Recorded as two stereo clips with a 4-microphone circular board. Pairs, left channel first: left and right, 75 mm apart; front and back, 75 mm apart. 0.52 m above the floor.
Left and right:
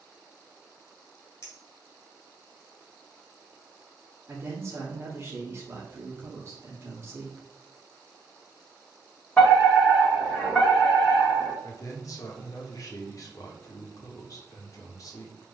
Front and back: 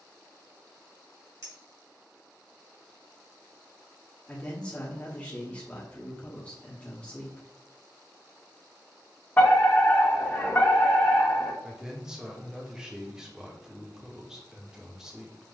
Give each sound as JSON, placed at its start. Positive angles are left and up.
{"t": 1.4, "sound": "a clink", "azimuth_deg": 140, "distance_m": 1.8}
{"t": 4.3, "sound": "a man speaking", "azimuth_deg": -65, "distance_m": 1.0}
{"t": 9.4, "sound": "a fire alarm", "azimuth_deg": 30, "distance_m": 1.8}
{"t": 11.6, "sound": "a man speaking", "azimuth_deg": 100, "distance_m": 1.1}